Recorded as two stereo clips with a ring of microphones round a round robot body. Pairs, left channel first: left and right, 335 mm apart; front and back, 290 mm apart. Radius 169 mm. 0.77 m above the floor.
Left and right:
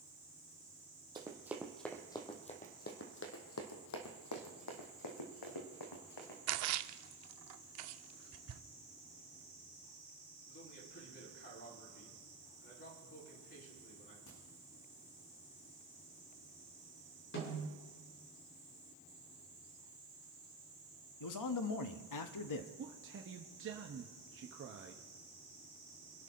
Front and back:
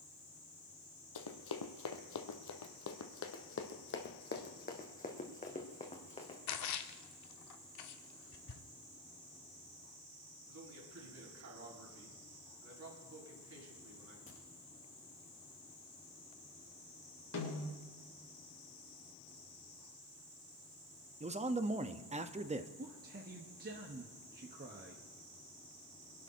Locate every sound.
1.1 s running footsteps: 15° right, 1.6 m; by 6.4 s 70° left, 3 m
6.5 s a splash: 45° right, 0.6 m
10.5 s a man speaking: 140° left, 5 m
14.3 s a crack: 60° left, 8 m
17.3 s a snare drum: 35° left, 6.5 m
21.2 s a man speaking: 115° left, 0.9 m
22.8 s a man speaking: 130° right, 1.0 m